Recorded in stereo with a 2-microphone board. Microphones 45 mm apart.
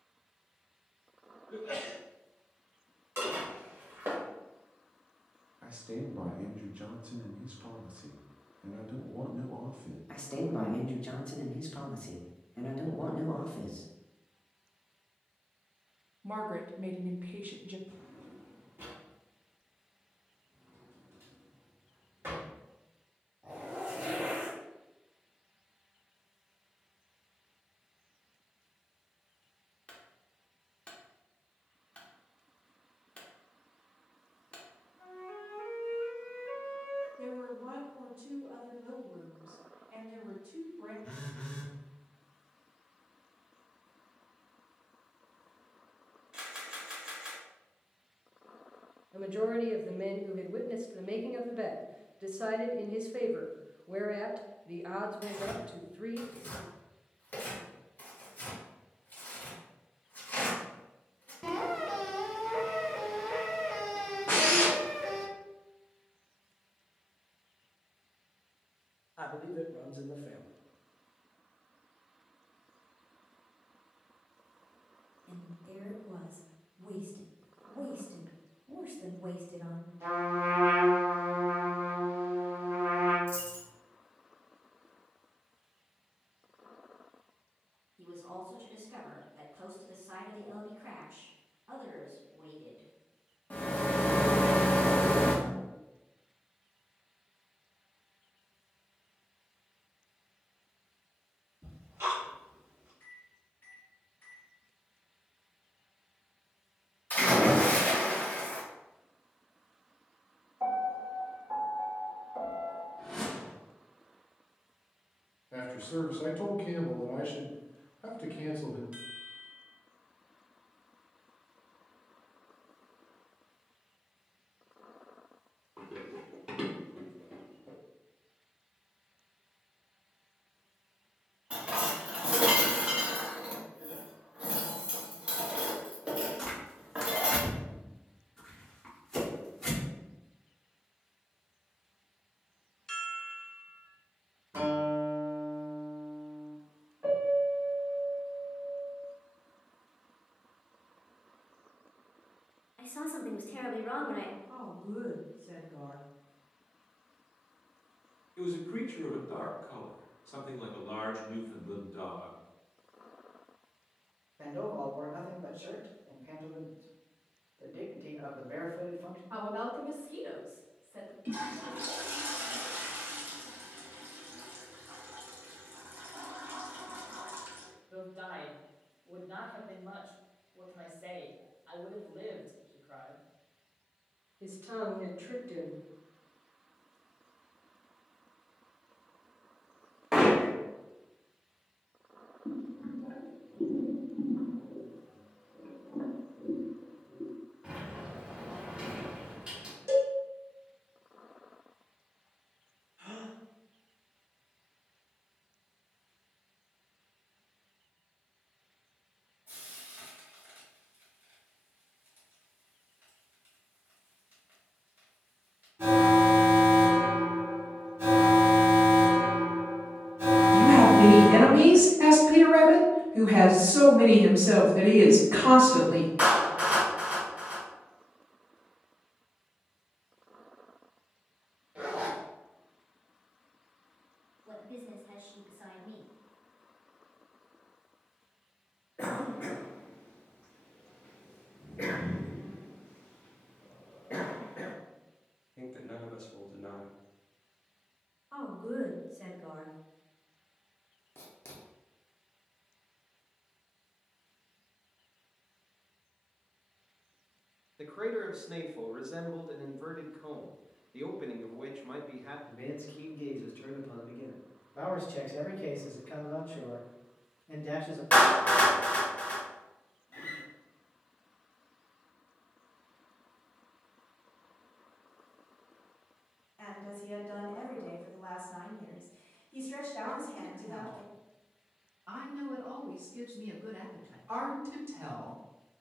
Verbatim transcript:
I stand by Andrew Johnson and his policy, and I don't want no office. I stand by Andrew Johnson and his policy, and I don't want no office. Margaret made an impatient gesture. There were one or two other little rooms, and there were two branches. A majority of the men who had witnessed the making of the bet decided in his favor, whereat the odds went up to three. I believe it runs in the family. And there it was, wasted, wasted, worse than wasted on. He was also to discover that close to the side of the L B crash, others waited. After service, I told Campbell that I should have to cancel him. I saw something was terribly wrong when I... Oh, good, said Gar. It was a creature of a dark color, something like a large Newfoundland dog. Fandolfo wore nothing but shirt and pantaloons. The dignity of the barefooted function. How about the mosquitoes? Said the... Both died. Would not have been much. What can I say? I would have lived. His tongue had tricked him. Enemies? Asked Peter Rabbit, who has so many himself that he is constantly... What business has she beside me? I think that none of us will deny. Oh, good, said Gar. The crater of Snæfell resembled an inverted cone, the opening of which might be half. Ben's keen gaze was turned upon it again. Bowers checks every case as it comes on shore and dashes a... And as he had done every day for the last nine years, he stretched out his hand to help. I know it always gives me a good appetite. Hard to tell.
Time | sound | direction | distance
1.5 | a sneeze | 75° left (ahead or behind) | 1.6 m
3.2 | dishes clattering | 70° right (ahead or behind) | 1.1 m
5.6 | a man speaking | 30° right (ahead or behind) | 0.8 m
10.1 | a man speaking | 25° left (ahead or behind) | 0.7 m
16.2 | a woman speaking | 40° right (ahead or behind) | 0.5 m
17.9 | a drawer | 60° right (ahead or behind) | 1.8 m
23.4 | a zipper | 25° right (ahead or behind) | 1.5 m
29.9 | a clunk | 30° left (ahead or behind) | 0.7 m
35.0 | a flute | 65° left (ahead or behind) | 0.9 m
37.2 | a woman speaking | 55° right (ahead or behind) | 1.2 m
41.0 | a phone buzzing | 25° left (ahead or behind) | 0.6 m
46.3 | a camera shutter | 20° right (ahead or behind) | 1.2 m
49.1 | a woman speaking | 20° right (ahead or behind) | 0.5 m
55.2 | tearing paper | 55° left (ahead or behind) | 1.5 m
61.4 | a squeak | 5° left (ahead or behind) | 0.6 m
64.3 | a drill | 55° left (ahead or behind) | 1.1 m
69.2 | a man speaking | 30° left (ahead or behind) | 0.6 m
75.3 | a woman speaking | 45° right (ahead or behind) | 0.7 m
80.0 | a trumpet | 70° right (ahead or behind) | 1.4 m
83.3 | a dropped coin | 55° left (ahead or behind) | 1.3 m
88.0 | a woman speaking | 80° right | 1.7 m
93.5 | a rattle | 40° left (ahead or behind) | 0.7 m
101.6 | ticking | 75° right (ahead or behind) | 1.9 m
103.0 | a microwave | 55° left (ahead or behind) | 1.5 m
107.1 | a splash | 45° left (ahead or behind) | 1.7 m
110.6 | a piano | 50° right (ahead or behind) | 1.9 m
113.0 | a whoosh | 10° left (ahead or behind) | 0.9 m
115.5 | a man speaking | 45° left (ahead or behind) | 1.0 m
118.9 | a chime | 25° right (ahead or behind) | 0.5 m
125.8 | running footsteps | 15° right (ahead or behind) | 1.6 m
131.5 | dishes clattering | 25° right (ahead or behind) | 0.9 m
136.4 | tearing paper | 15° left (ahead or behind) | 1.2 m
142.9 | a chime | 10° left (ahead or behind) | 0.5 m
144.5 | a guitar | 80° right | 1.3 m
147.0 | a piano | 45° right (ahead or behind) | 1.0 m
152.8 | a woman speaking | 40° left (ahead or behind) | 0.6 m
154.5 | a woman speaking | 40° right (ahead or behind) | 1.7 m
158.4 | a man speaking | 85° left | 1.2 m
164.4 | a man speaking | 75° right (ahead or behind) | 1.2 m
169.3 | a woman speaking | 80° right | 1.9 m
171.2 | a toilet flushing | 50° right (ahead or behind) | 0.6 m
177.9 | a man speaking | 40° right (ahead or behind) | 1.4 m
184.4 | a woman speaking | 75° right (ahead or behind) | 1.1 m
190.1 | hammering | 10° right (ahead or behind) | 0.8 m
192.4 | boiling | 25° left (ahead or behind) | 0.7 m
197.6 | a sliding door | 20° right (ahead or behind) | 1.0 m
199.9 | a cowbell | 75° right (ahead or behind) | 0.8 m
203.0 | a gasp | 55° right (ahead or behind) | 0.9 m
209.5 | frying | 45° right (ahead or behind) | 1.7 m
215.8 | an alarm | 75° right (ahead or behind) | 1.9 m
220.5 | a woman speaking | 80° right | 1.8 m
226.2 | a clap | 40° right (ahead or behind) | 1.6 m
231.8 | a zipper | 35° right (ahead or behind) | 0.9 m
234.4 | a woman speaking | 45° right (ahead or behind) | 1.9 m
239.0 | a cough | 45° left (ahead or behind) | 0.8 m
245.6 | a man speaking | 35° left (ahead or behind) | 0.7 m
248.3 | a woman speaking | 5° right (ahead or behind) | 1.0 m
251.2 | writing | 65° left (ahead or behind) | 0.6 m
257.8 | a man speaking | 15° right (ahead or behind) | 0.6 m
262.5 | a man speaking | 50° left (ahead or behind) | 0.6 m
264.8 | a man speaking | 40° left (ahead or behind) | 0.7 m
268.1 | a clap | 35° left (ahead or behind) | 1.0 m
270.1 | a guitar | 50° left (ahead or behind) | 0.9 m
276.6 | a woman speaking | 40° left (ahead or behind) | 1.2 m
280.0 | a woman speaking | 65° right (ahead or behind) | 0.8 m
284.3 | a woman speaking | 75° right (ahead or behind) | 1.1 m